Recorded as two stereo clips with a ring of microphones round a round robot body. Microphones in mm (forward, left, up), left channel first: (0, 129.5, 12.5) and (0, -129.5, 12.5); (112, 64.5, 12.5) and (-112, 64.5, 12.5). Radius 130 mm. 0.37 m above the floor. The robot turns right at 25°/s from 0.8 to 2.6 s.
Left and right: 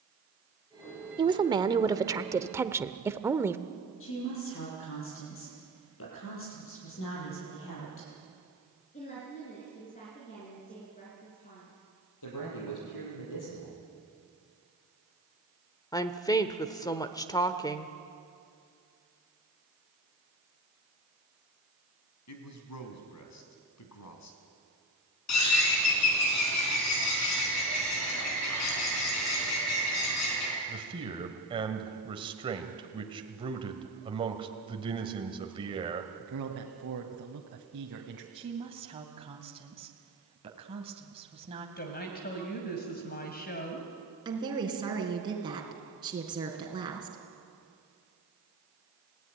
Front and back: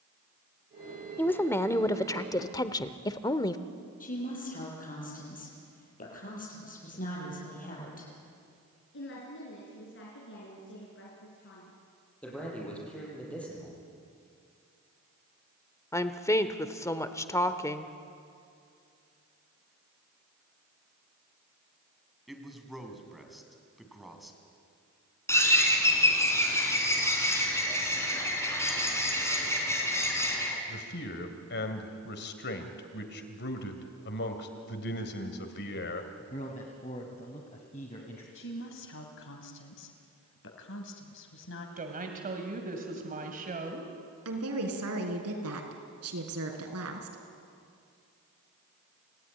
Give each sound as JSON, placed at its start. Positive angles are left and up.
{"t": 1.2, "sound": "a woman speaking", "azimuth_deg": -65, "distance_m": 0.9}
{"t": 4.0, "sound": "a woman speaking", "azimuth_deg": 50, "distance_m": 9.0}
{"t": 8.9, "sound": "a woman speaking", "azimuth_deg": 30, "distance_m": 5.0}
{"t": 12.2, "sound": "a man speaking", "azimuth_deg": 85, "distance_m": 9.5}
{"t": 15.9, "sound": "a woman speaking", "azimuth_deg": 50, "distance_m": 1.1}
{"t": 22.3, "sound": "a man speaking", "azimuth_deg": 90, "distance_m": 4.0}
{"t": 25.3, "sound": "a bird", "azimuth_deg": 80, "distance_m": 4.0}
{"t": 30.7, "sound": "a man speaking", "azimuth_deg": -25, "distance_m": 2.5}
{"t": 36.2, "sound": "a man speaking", "azimuth_deg": -60, "distance_m": 2.0}
{"t": 38.4, "sound": "a woman speaking", "azimuth_deg": -25, "distance_m": 2.5}
{"t": 41.8, "sound": "a woman speaking", "azimuth_deg": 135, "distance_m": 2.5}
{"t": 44.2, "sound": "a woman speaking", "azimuth_deg": -160, "distance_m": 4.0}